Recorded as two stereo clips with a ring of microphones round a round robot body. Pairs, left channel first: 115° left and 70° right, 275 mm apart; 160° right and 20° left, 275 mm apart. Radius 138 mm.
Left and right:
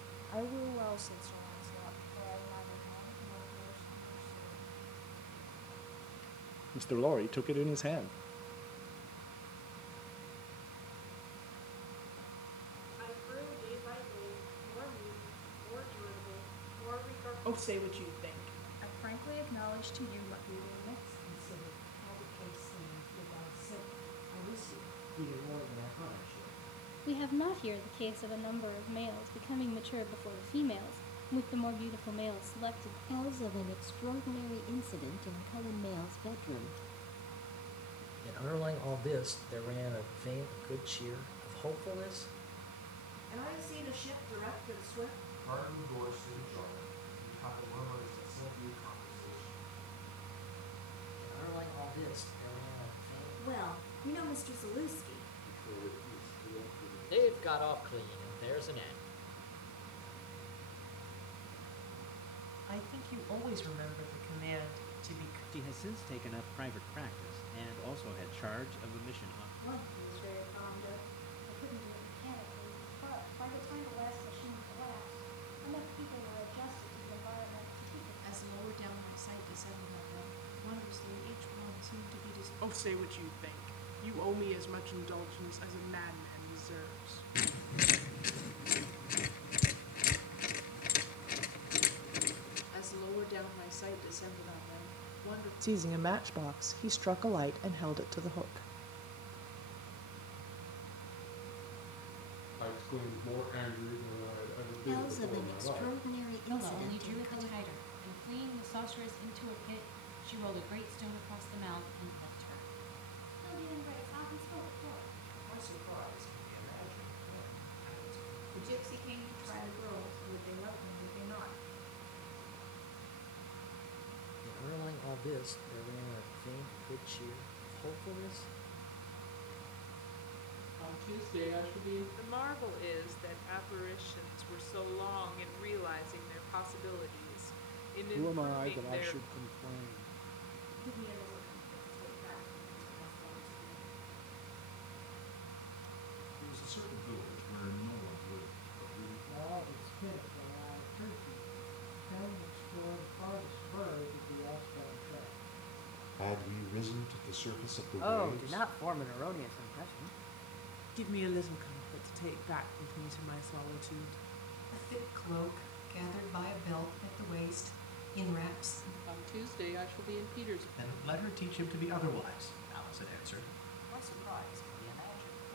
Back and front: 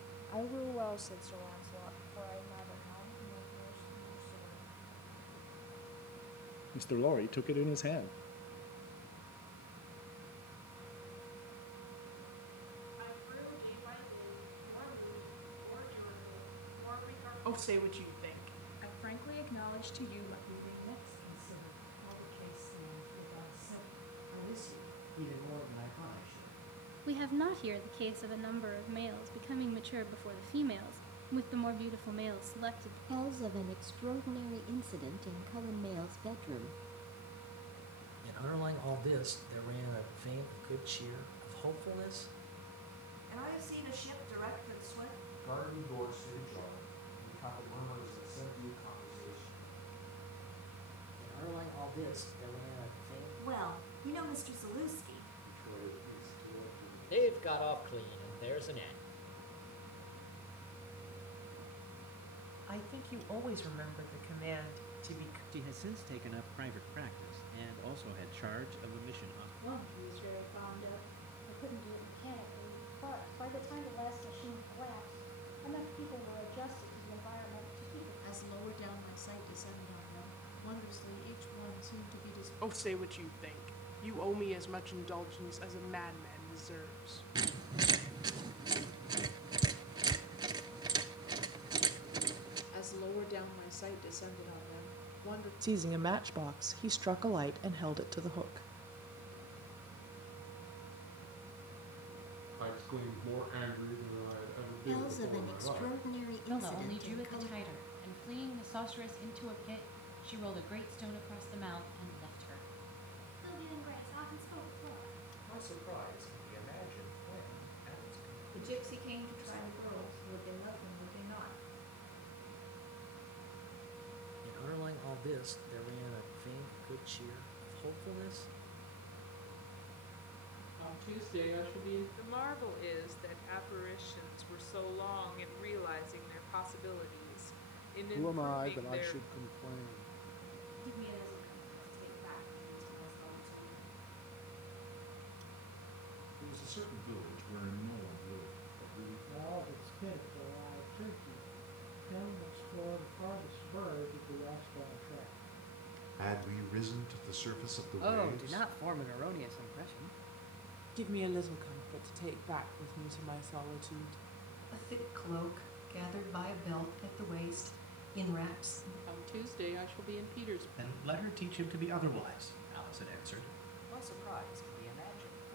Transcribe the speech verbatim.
I will well, said Sir Lancelot, for I have neither hand nor purse nor sword. Mister Lorry took it in his hand. Oh, say what you think. I frankly acknowledge to you my... We will next consider how the case stands without sin. I miss you, even more than I thought I should. We have not here the case of a number of males becoming mature before the females, with the more beautiful males selected. Tells of an extraordinary incident in Cullen Mayle's bedroom. And underlying all this, there ran a vein of good cheer, of hopefulness. And I have seen a ship direct for the Swift. Garden doors to the jar. The murmurs of subdued conversation. And underlying all this, there ran a vein. Well, you know Mister Zaluski. They've got off clean, and there's an end. I think you always remember the command to be... He has since taken up private practice, and also had charge of a mission hospital. One he was very fond of. I couldn't do it mechanically, but by the time the last machine collapsed, enough people were adjusted to the environment to keep it. As lower down my sight descended on them, wondrously each one seemed to be dis- Oh, say what you think. You owe me as much indulgence as a madman deserves. As lower down my sight descended on them, wondered. Seizing a matchbox, he struck a light and held it to the hook. I exclaimed, more angry than I had ever been. Tells of an extraordinary incident. Only drew it the tighter, and fleeing the sorceress into a pit, she rolled a great stone across the mouth and left her. Still getting right off and spoke the floor. No surprise, he imagined when, at its peak. The gypsy came to try the girls. Would they love him, would they not? And underlying all this, there ran a vein of good cheer, of hopefulness. To this day, I shall be. The marvel is that apparitions were so long in realizing their possibilities, in Who am I that I should complain? Give me a little comfort to take back into my solitude. There was a certain village where no one lived, but really. Oh, it's pitiful. I turned to you. Come explore the farthest verge of the Allsparrow track. Had we risen to the surface of the oh, waves? Oh, did not form an erroneous impression. Give me a little comfort to take back with me to my solitude. A thick cloak, gathered by a belt at the waist, in wraps. On Tuesday I shall be in Petersburg. Then let her teach him to be otherwise, Alice had answered. My surprise, he imagined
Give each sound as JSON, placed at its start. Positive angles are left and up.
{"t": 0.3, "sound": "a woman speaking", "azimuth_deg": 165, "distance_m": 0.6}
{"t": 6.7, "sound": "a man speaking", "azimuth_deg": -160, "distance_m": 0.7}
{"t": 13.0, "sound": "a woman speaking", "azimuth_deg": 25, "distance_m": 7.0}
{"t": 17.4, "sound": "a woman speaking", "azimuth_deg": 0, "distance_m": 1.6}
{"t": 18.8, "sound": "a woman speaking", "azimuth_deg": 155, "distance_m": 1.8}
{"t": 20.5, "sound": "a man speaking", "azimuth_deg": 50, "distance_m": 2.5}
{"t": 24.3, "sound": "a man speaking", "azimuth_deg": -20, "distance_m": 5.0}
{"t": 27.1, "sound": "a woman speaking", "azimuth_deg": 50, "distance_m": 0.9}
{"t": 33.1, "sound": "a woman speaking", "azimuth_deg": 70, "distance_m": 0.9}
{"t": 38.2, "sound": "a man speaking", "azimuth_deg": 20, "distance_m": 2.0}
{"t": 43.3, "sound": "a woman speaking", "azimuth_deg": -5, "distance_m": 5.0}
{"t": 45.4, "sound": "a man speaking", "azimuth_deg": -80, "distance_m": 4.5}
{"t": 51.2, "sound": "a man speaking", "azimuth_deg": 100, "distance_m": 5.0}
{"t": 53.4, "sound": "a woman speaking", "azimuth_deg": 55, "distance_m": 5.0}
{"t": 55.4, "sound": "a man speaking", "azimuth_deg": 55, "distance_m": 8.5}
{"t": 57.1, "sound": "a man speaking", "azimuth_deg": 145, "distance_m": 1.8}
{"t": 62.7, "sound": "a woman speaking", "azimuth_deg": -60, "distance_m": 3.0}
{"t": 65.5, "sound": "a man speaking", "azimuth_deg": 25, "distance_m": 0.8}
{"t": 69.6, "sound": "a woman speaking", "azimuth_deg": 90, "distance_m": 9.0}
{"t": 71.5, "sound": "a woman speaking", "azimuth_deg": -80, "distance_m": 3.0}
{"t": 78.2, "sound": "a woman speaking", "azimuth_deg": -110, "distance_m": 2.0}
{"t": 82.6, "sound": "a woman speaking", "azimuth_deg": -65, "distance_m": 1.2}
{"t": 87.3, "sound": "a squeak", "azimuth_deg": 85, "distance_m": 0.5}
{"t": 92.7, "sound": "a woman speaking", "azimuth_deg": 145, "distance_m": 1.5}
{"t": 95.6, "sound": "a woman speaking", "azimuth_deg": -20, "distance_m": 0.7}
{"t": 102.6, "sound": "a man speaking", "azimuth_deg": 60, "distance_m": 2.5}
{"t": 104.9, "sound": "a woman speaking", "azimuth_deg": 155, "distance_m": 1.8}
{"t": 106.5, "sound": "a woman speaking", "azimuth_deg": -65, "distance_m": 2.5}
{"t": 113.4, "sound": "a woman speaking", "azimuth_deg": -30, "distance_m": 6.0}
{"t": 115.5, "sound": "a man speaking", "azimuth_deg": -75, "distance_m": 6.5}
{"t": 118.5, "sound": "a woman speaking", "azimuth_deg": -40, "distance_m": 6.0}
{"t": 124.4, "sound": "a man speaking", "azimuth_deg": 55, "distance_m": 1.2}
{"t": 130.8, "sound": "a woman speaking", "azimuth_deg": -40, "distance_m": 9.0}
{"t": 132.2, "sound": "a woman speaking", "azimuth_deg": 155, "distance_m": 1.4}
{"t": 138.1, "sound": "a man speaking", "azimuth_deg": -100, "distance_m": 0.6}
{"t": 140.8, "sound": "a woman speaking", "azimuth_deg": -15, "distance_m": 7.5}
{"t": 146.4, "sound": "a man speaking", "azimuth_deg": 85, "distance_m": 6.0}
{"t": 149.3, "sound": "a man speaking", "azimuth_deg": 90, "distance_m": 5.0}
{"t": 156.2, "sound": "a man speaking", "azimuth_deg": 50, "distance_m": 1.9}
{"t": 158.0, "sound": "a man speaking", "azimuth_deg": 35, "distance_m": 1.0}
{"t": 161.0, "sound": "a woman speaking", "azimuth_deg": 90, "distance_m": 1.5}
{"t": 164.7, "sound": "a woman speaking", "azimuth_deg": 110, "distance_m": 6.5}
{"t": 169.1, "sound": "a woman speaking", "azimuth_deg": -30, "distance_m": 1.4}
{"t": 170.8, "sound": "a man speaking", "azimuth_deg": 85, "distance_m": 3.5}
{"t": 173.9, "sound": "a man speaking", "azimuth_deg": 115, "distance_m": 3.0}